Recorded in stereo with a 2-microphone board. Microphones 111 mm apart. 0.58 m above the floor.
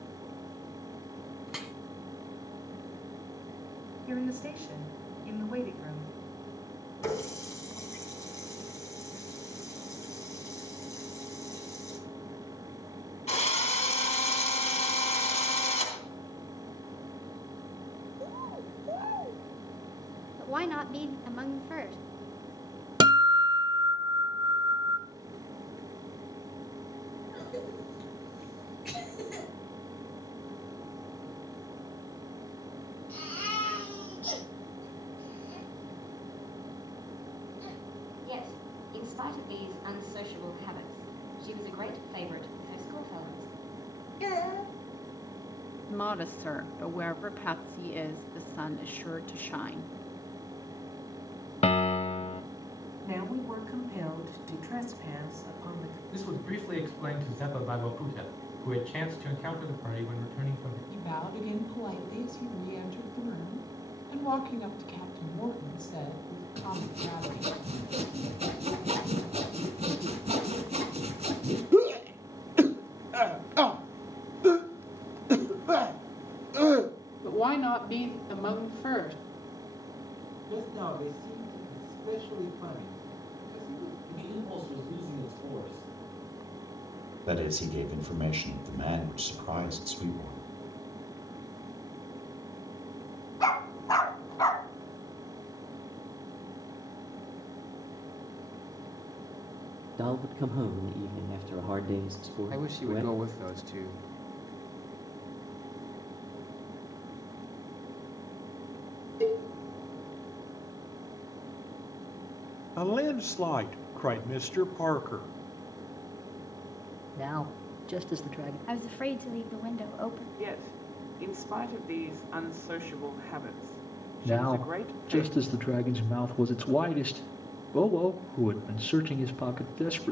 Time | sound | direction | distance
1.5 | dripping | 5° right (ahead or behind) | 1.7 m
4.1 | a woman speaking | 15° right (ahead or behind) | 3 m
7.0 | a running tap | 25° left (ahead or behind) | 3.5 m
13.3 | a drill | 75° left (ahead or behind) | 3 m
18.2 | a bird | 65° right (ahead or behind) | 0.7 m
20.4 | a woman speaking | 10° right (ahead or behind) | 0.8 m
23.0 | a guitar | 45° right (ahead or behind) | 0.6 m
27.3 | a cough | centre (ahead or behind) | 9 m
33.1 | a baby crying | 15° left (ahead or behind) | 9 m
38.2 | a woman speaking | 40° right (ahead or behind) | 4 m
44.2 | a child speaking | 70° left (ahead or behind) | 1.9 m
45.9 | a woman speaking | 15° left (ahead or behind) | 0.6 m
51.6 | a piano | 60° left (ahead or behind) | 0.5 m
53.0 | a woman speaking | 25° right (ahead or behind) | 3.5 m
56.1 | a man speaking | 10° left (ahead or behind) | 5.5 m
60.9 | a woman speaking | 40° left (ahead or behind) | 3.5 m
66.6 | sawing | 85° right | 3 m
71.7 | a shout | 20° right (ahead or behind) | 0.8 m
77.2 | a woman speaking | 50° left (ahead or behind) | 1.7 m
80.5 | a man speaking | 40° right (ahead or behind) | 5 m
84.1 | a man speaking | 65° right (ahead or behind) | 4 m
87.3 | a man speaking | 70° right (ahead or behind) | 2.5 m
93.4 | a dog barking | 40° left (ahead or behind) | 1.9 m
100.0 | a man speaking | 45° right (ahead or behind) | 0.8 m
102.5 | a man speaking | 30° right (ahead or behind) | 0.9 m
109.2 | a cowbell | 20° right (ahead or behind) | 1.3 m
112.8 | a man speaking | 25° left (ahead or behind) | 0.8 m
117.2 | a man speaking | 10° right (ahead or behind) | 0.7 m
118.7 | a woman speaking | 15° left (ahead or behind) | 0.8 m
120.4 | a woman speaking | 20° right (ahead or behind) | 1.4 m
124.2 | a man speaking | 15° left (ahead or behind) | 0.8 m